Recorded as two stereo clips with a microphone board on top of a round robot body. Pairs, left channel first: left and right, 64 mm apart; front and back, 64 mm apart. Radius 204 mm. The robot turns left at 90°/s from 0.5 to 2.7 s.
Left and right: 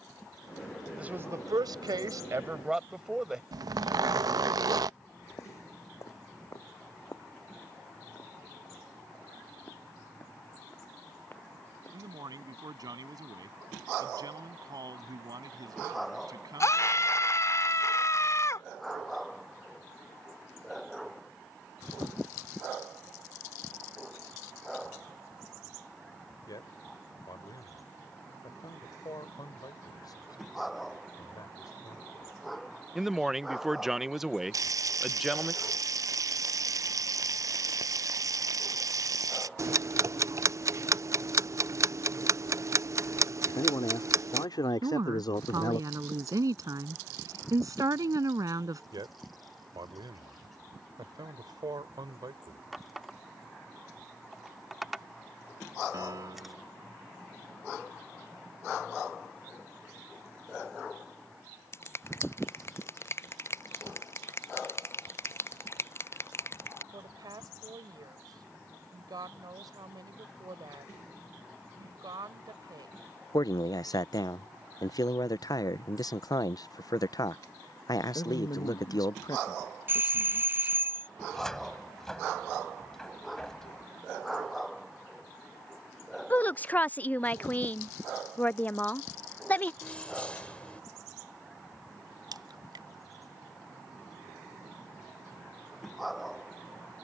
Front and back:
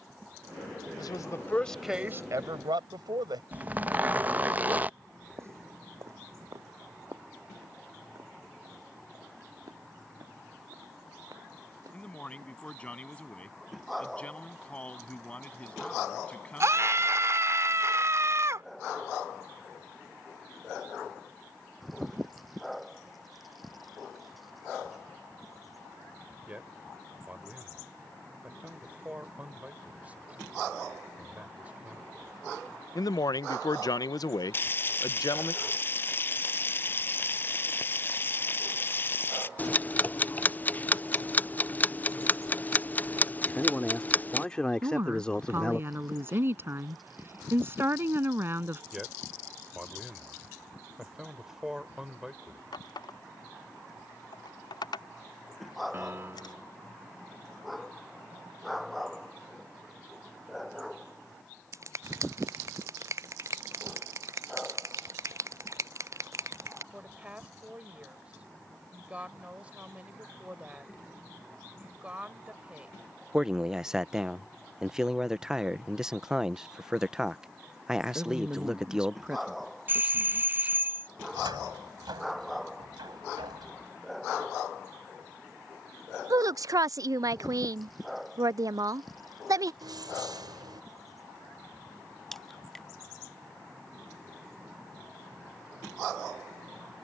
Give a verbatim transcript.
This was the first case ever brought before the In the morning, before Johnny was awake, a gentleman called who wanted his daughter to come. Yet, oddly enough, I found it far unlikely. In the morning, before Johnny was awake, a gentleman... Anyone asks, why should I accept sure, the result of Pollyanna lose any time in starting on a round of... Yet, oddly enough, I found it far unlikely. For the past four years, God knows how many before that, you've gone the pace. Accordingly, I sat down, and feeling rather tired and disinclined for further talk, I asked Early leave to look at the old present. Who looks cross at you, my queen? roared the Amal. Let me...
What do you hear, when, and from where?
1.0 s a man speaking: 15° right; by 3.4 s 170° right
3.5 s a zipper: 115° right
5.0 s footsteps: 130° left; by 12.9 s 150° left
11.9 s a man speaking: 70° right
16.6 s a scream: 135° left
26.5 s a man speaking: 110° left
33.0 s a man speaking: 5° right
34.5 s frying: 55° right
39.6 s ticking: 60° right
43.5 s a man speaking: 80° left
44.8 s a woman speaking: 125° right
48.9 s a man speaking: 95° right
52.7 s a running tap: straight ahead
55.9 s a piano: 125° right
61.7 s a finger snap: 140° left
66.9 s a woman speaking: 105° right
73.3 s a man speaking: 100° left
78.2 s a man speaking: 105° left
79.9 s a doorbell: 130° right
81.2 s a cupboard door: 175° left
86.3 s a woman speaking: 155° left
89.8 s keys jangling: 165° left
92.3 s a crack: 85° right